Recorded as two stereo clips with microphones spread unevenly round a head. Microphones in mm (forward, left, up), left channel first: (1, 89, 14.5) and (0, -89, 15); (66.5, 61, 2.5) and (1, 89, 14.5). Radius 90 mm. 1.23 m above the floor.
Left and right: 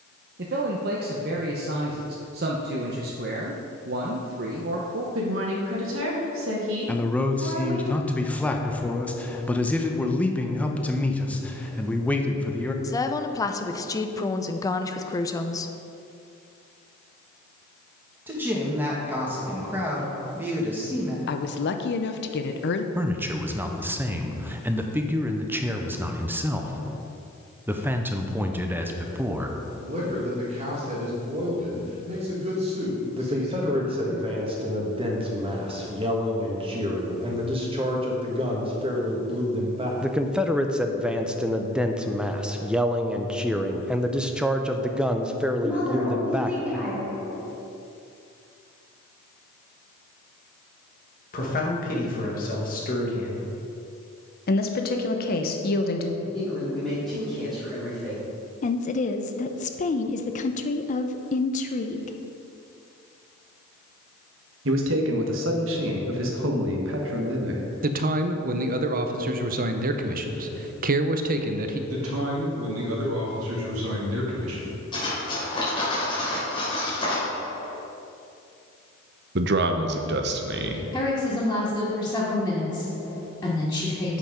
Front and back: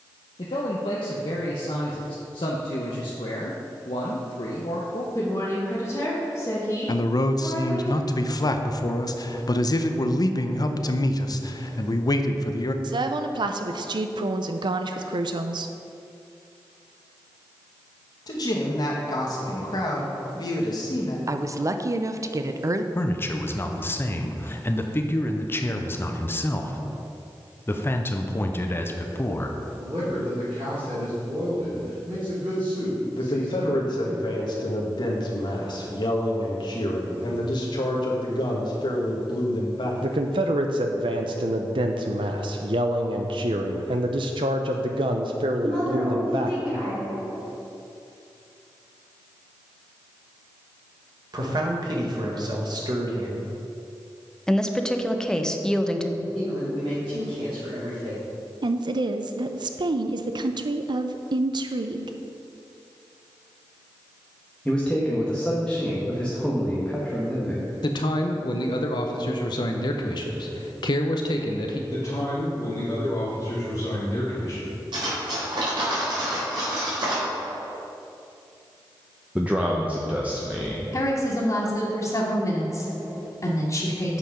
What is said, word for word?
The filling flakes have various sizes. Some two inches square, one, three, or four. "Good morning, Predator," said he. And the road seemed not to be flat before us, but as if it were leaping up to meet us, and we waited for the earth. "Serve on a platter with stewed prawns and garnish with croutons." To Jim, that gossiping crowd, viewed as seamen, I was lucky enough to get an early... Furniture was not the same, and the figure in the chair was not himself. The phantom pointed as before. "Liquor that the cow's head is boiled in makes a good soup." The Confederates advanced in a dense mass, yelling and cheering, and the discharge of the guns fairly blew them back. The Confederates advanced in a dense mass, yelling and cheering, and the discharge of the guns fairly blew them back. Profound pity for himself stirred him. In this particular case, yielding to England, we make tin cans for everything. Hence it is that Spain is the country of intrigue. He was taken with a sudden shame of his homely patronymic. The time when the other officers resigned their commissions, care was taken that he... The time when the other officers resigned their commissions. The dramas of destiny. Paroxysm lasted for several minutes, and then she fainted.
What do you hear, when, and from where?
0.4 s a man speaking: 50° right, 0.7 m
5.2 s a woman speaking: 90° right, 2 m
6.9 s a man speaking: 5° left, 0.7 m
12.8 s a woman speaking: 160° left, 0.5 m
18.3 s a man speaking: 10° right, 1.9 m
21.3 s a woman speaking: 110° left, 0.7 m
22.9 s a man speaking: 15° right, 0.6 m
29.8 s a man speaking: 145° right, 2.5 m
33.1 s a man speaking: 30° right, 1.6 m
40.0 s a man speaking: 175° right, 0.6 m
45.6 s a woman speaking: 175° right, 3 m
51.3 s a man speaking: 130° left, 1.8 m
54.5 s a woman speaking: 55° left, 0.9 m
56.2 s a man speaking: straight behind, 2.5 m
58.6 s a woman speaking: 140° left, 0.5 m
64.7 s a man speaking: 110° right, 1.3 m
67.8 s a man speaking: 45° right, 0.7 m
71.9 s a man speaking: 95° right, 2 m
74.9 s cutlery clinking: 155° left, 3 m
79.3 s a man speaking: 120° right, 0.8 m
80.9 s a woman speaking: 15° left, 1.9 m